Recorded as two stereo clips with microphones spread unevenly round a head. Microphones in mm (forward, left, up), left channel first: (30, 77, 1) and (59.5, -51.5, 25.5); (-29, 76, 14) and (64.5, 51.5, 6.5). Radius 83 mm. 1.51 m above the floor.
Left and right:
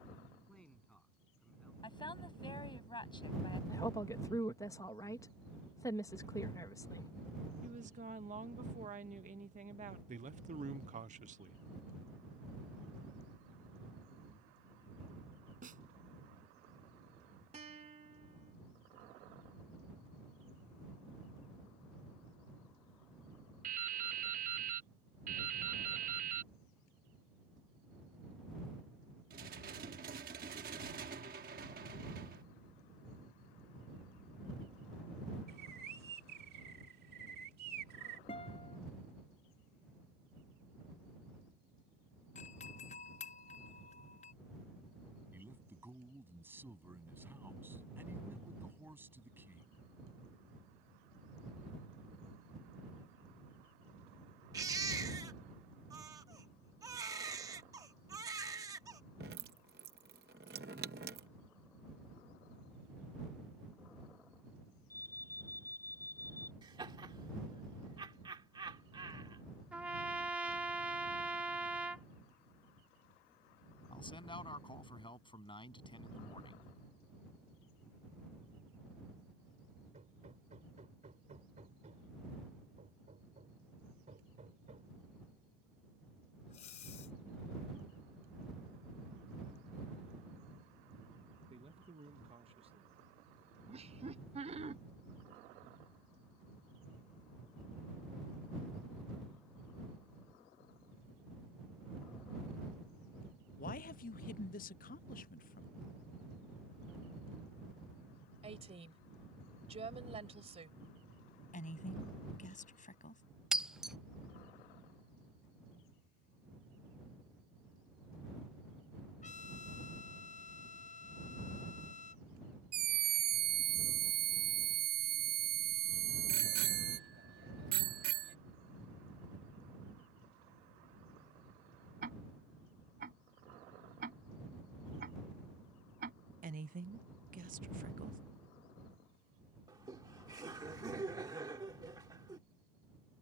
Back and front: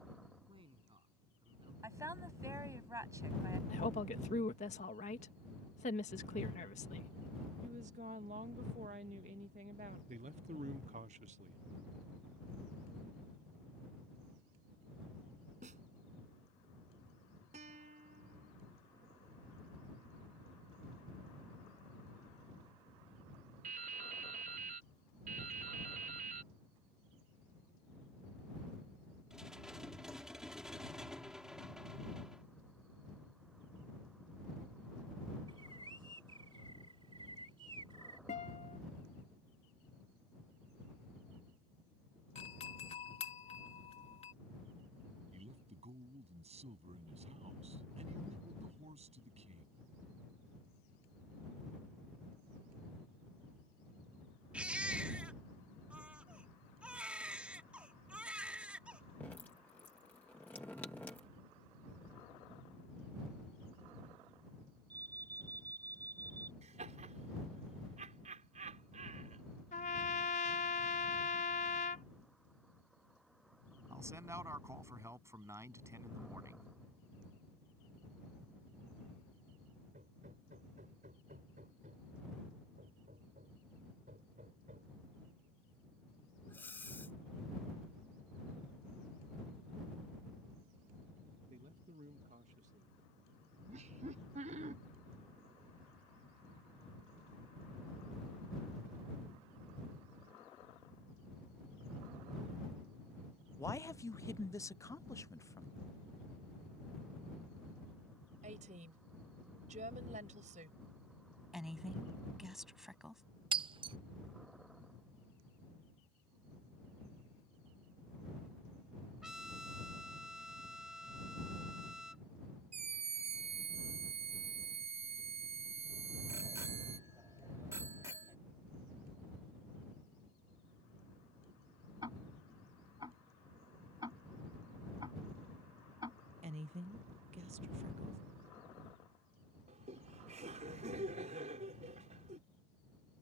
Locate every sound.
0.5 s a man speaking: 20° left
1.8 s a woman speaking: 45° left
3.7 s a woman speaking: 175° left
7.6 s a woman speaking: 45° right
10.1 s a man speaking: 40° right
15.6 s a snare drum: 55° right
17.5 s a guitar: 40° right
23.6 s dripping: 50° right
29.3 s dishes clattering: 105° right
35.5 s a bird: 80° right
38.3 s a guitar: 165° left
42.4 s a doorbell: 155° left
45.3 s a man speaking: 5° right
54.5 s a baby crying: 95° right
59.2 s dripping: 115° right
64.9 s an alarm: 35° left
66.6 s laughter: 20° right
69.7 s a trumpet: 160° right
73.9 s a man speaking: 50° left
79.9 s hammering: 40° right
86.5 s breathing: 120° left
91.5 s a man speaking: 30° right
93.7 s laughter: 30° right
103.6 s a man speaking: 100° left
108.4 s a woman speaking: 35° right
111.5 s a woman speaking: 70° left
113.5 s breaking glass: straight ahead
119.2 s a trumpet: 70° left
122.7 s a scream: 70° right
126.3 s a bicycle bell: 90° right
132.0 s ticking: 85° right
136.4 s a woman speaking: 50° right
139.7 s laughter: 15° right